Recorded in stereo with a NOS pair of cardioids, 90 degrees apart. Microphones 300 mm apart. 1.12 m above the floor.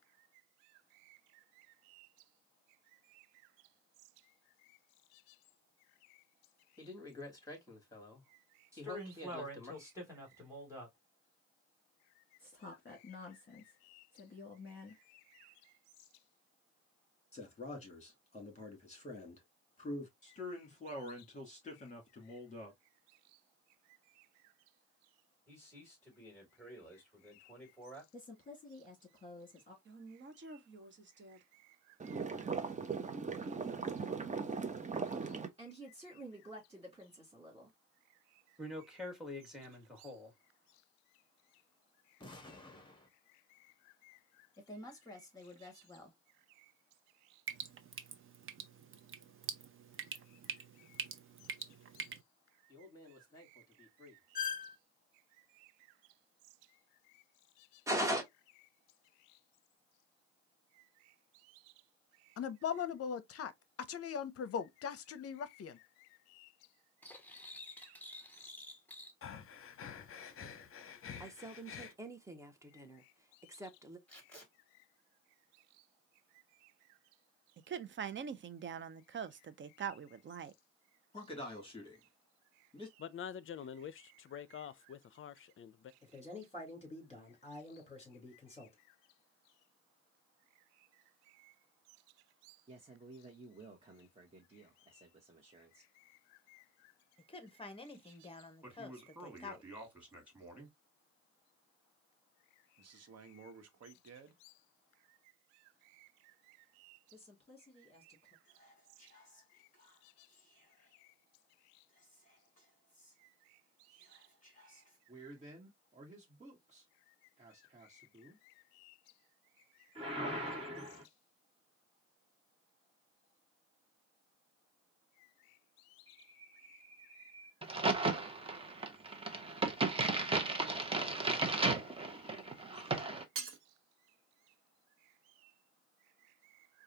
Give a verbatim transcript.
He didn't regret striking the fellow. He Stir in flour until stiff enough to mold up. Stop that nonsense, said the old man. Seth Rogers, on the part of his friend, proved... Stir in flour until stiff enough to mold up. He ceased to be an imperialist within twenty-four hours. The simplicity as to clothes is... Your lodger of yours is dead. And he had certainly neglected the princess a little. Bruno carefully examined the hole. If they must rest, they would rest well. The old man was thankful to be free. An abominable attack, utterly unprovoked, dastardly ruffian. I seldom take anything after dinner, except a little... They couldn't find anything down on the coast that they thought we would like. Crocodile shooting. But neither gentleman wished to break off with a harsh and... If there's any fighting to be done, I am the person to be consulted. Yes, I believe that you will come in for a good deal, I said with some assurance. They couldn't find anything down on the but coast that they thought... But he was early at the office next morning. Missus Langmore was quite dead. The simplicity as to... I've just begun hearing the sentence. You have just... Where, then, are his books? Asked Hassebu.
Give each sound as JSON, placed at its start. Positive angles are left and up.
{"t": 6.8, "sound": "a man speaking", "azimuth_deg": 10, "distance_m": 2.5}
{"t": 8.7, "sound": "a man speaking", "azimuth_deg": -10, "distance_m": 2.5}
{"t": 12.4, "sound": "a woman speaking", "azimuth_deg": 30, "distance_m": 2.0}
{"t": 17.3, "sound": "a man speaking", "azimuth_deg": 25, "distance_m": 2.5}
{"t": 20.2, "sound": "a man speaking", "azimuth_deg": 25, "distance_m": 2.5}
{"t": 25.5, "sound": "a man speaking", "azimuth_deg": 5, "distance_m": 3.0}
{"t": 28.1, "sound": "a woman speaking", "azimuth_deg": 30, "distance_m": 2.0}
{"t": 29.9, "sound": "a woman speaking", "azimuth_deg": -40, "distance_m": 1.3}
{"t": 32.0, "sound": "boiling", "azimuth_deg": -25, "distance_m": 0.7}
{"t": 35.6, "sound": "a woman speaking", "azimuth_deg": -15, "distance_m": 2.5}
{"t": 38.6, "sound": "a man speaking", "azimuth_deg": 0, "distance_m": 2.0}
{"t": 42.2, "sound": "an explosion", "azimuth_deg": 15, "distance_m": 1.1}
{"t": 44.6, "sound": "a woman speaking", "azimuth_deg": 10, "distance_m": 1.8}
{"t": 47.5, "sound": "dripping", "azimuth_deg": -45, "distance_m": 0.7}
{"t": 52.7, "sound": "a man speaking", "azimuth_deg": 15, "distance_m": 3.0}
{"t": 54.4, "sound": "a squeak", "azimuth_deg": 30, "distance_m": 0.5}
{"t": 57.9, "sound": "a gunshot", "azimuth_deg": -10, "distance_m": 1.2}
{"t": 62.4, "sound": "a woman speaking", "azimuth_deg": 50, "distance_m": 0.7}
{"t": 67.0, "sound": "cutlery clinking", "azimuth_deg": 5, "distance_m": 0.9}
{"t": 69.2, "sound": "breathing", "azimuth_deg": 45, "distance_m": 0.9}
{"t": 71.2, "sound": "a woman speaking", "azimuth_deg": -10, "distance_m": 0.9}
{"t": 74.1, "sound": "tape being pulled", "azimuth_deg": 5, "distance_m": 3.0}
{"t": 77.6, "sound": "a woman speaking", "azimuth_deg": -40, "distance_m": 0.7}
{"t": 81.1, "sound": "a man speaking", "azimuth_deg": 15, "distance_m": 2.5}
{"t": 83.0, "sound": "a man speaking", "azimuth_deg": 45, "distance_m": 0.5}
{"t": 86.0, "sound": "a man speaking", "azimuth_deg": 20, "distance_m": 3.5}
{"t": 92.7, "sound": "a man speaking", "azimuth_deg": -20, "distance_m": 1.2}
{"t": 97.2, "sound": "a woman speaking", "azimuth_deg": 20, "distance_m": 1.1}
{"t": 98.6, "sound": "a man speaking", "azimuth_deg": -5, "distance_m": 3.5}
{"t": 102.8, "sound": "a man speaking", "azimuth_deg": -60, "distance_m": 1.2}
{"t": 107.1, "sound": "a woman speaking", "azimuth_deg": 20, "distance_m": 2.5}
{"t": 108.5, "sound": "whispering", "azimuth_deg": 25, "distance_m": 1.7}
{"t": 115.1, "sound": "a man speaking", "azimuth_deg": -25, "distance_m": 1.5}
{"t": 120.0, "sound": "a whoosh", "azimuth_deg": -20, "distance_m": 1.8}
{"t": 126.1, "sound": "a bird", "azimuth_deg": 5, "distance_m": 2.5}
{"t": 127.6, "sound": "a crack", "azimuth_deg": -20, "distance_m": 0.9}
{"t": 133.3, "sound": "breaking glass", "azimuth_deg": -45, "distance_m": 0.9}